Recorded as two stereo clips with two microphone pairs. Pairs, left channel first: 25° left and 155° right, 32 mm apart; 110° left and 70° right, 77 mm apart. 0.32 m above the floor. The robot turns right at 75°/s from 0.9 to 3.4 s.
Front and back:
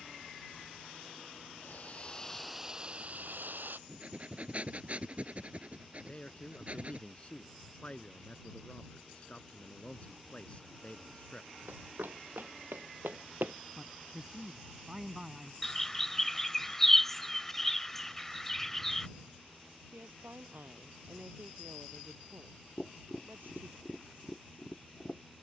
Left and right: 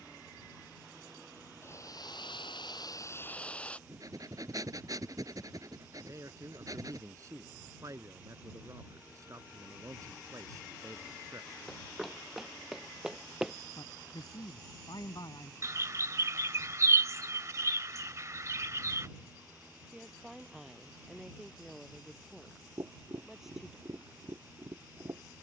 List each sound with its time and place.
1.6 s a hiss: 50° left; by 3.8 s 175° right
3.9 s breathing: 110° right
6.0 s a man speaking: 25° right
11.7 s running footsteps: 160° right; by 13.5 s 150° right
13.8 s a man speaking: 130° left
15.6 s a bird: 50° right
19.9 s a woman speaking: 155° right
22.8 s tapping: 35° right